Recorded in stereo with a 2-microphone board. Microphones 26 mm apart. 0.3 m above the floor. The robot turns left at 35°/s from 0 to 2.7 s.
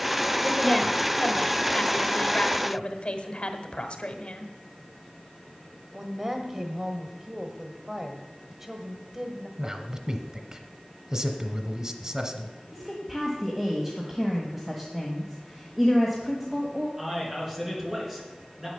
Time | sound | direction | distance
0.4 | a woman speaking | 155° left | 1.4 m
5.9 | a woman speaking | 20° right (ahead or behind) | 1.3 m
9.6 | a man speaking | 25° right (ahead or behind) | 1.3 m
12.7 | a woman speaking | 5° right (ahead or behind) | 1.5 m
17.0 | a man speaking | 15° right (ahead or behind) | 4 m